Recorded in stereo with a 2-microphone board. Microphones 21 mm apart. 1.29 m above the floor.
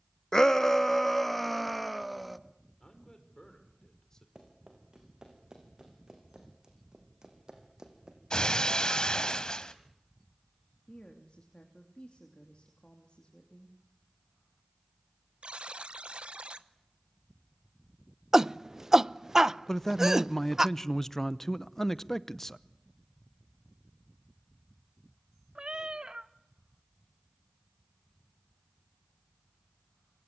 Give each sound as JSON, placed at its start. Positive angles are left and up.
{"t": 0.3, "sound": "a shout", "side_deg": 30, "distance_m": 0.7}
{"t": 2.8, "sound": "a man speaking", "side_deg": 30, "distance_m": 5.0}
{"t": 4.3, "sound": "running footsteps", "side_deg": -35, "distance_m": 7.0}
{"t": 8.3, "sound": "breaking glass", "side_deg": 45, "distance_m": 1.6}
{"t": 10.9, "sound": "a woman speaking", "side_deg": 55, "distance_m": 3.0}
{"t": 15.4, "sound": "a buzzer", "side_deg": -70, "distance_m": 1.0}
{"t": 18.3, "sound": "a shout", "side_deg": -25, "distance_m": 0.5}
{"t": 19.7, "sound": "a man speaking", "side_deg": 15, "distance_m": 0.8}
{"t": 25.6, "sound": "a cat meowing", "side_deg": -40, "distance_m": 1.0}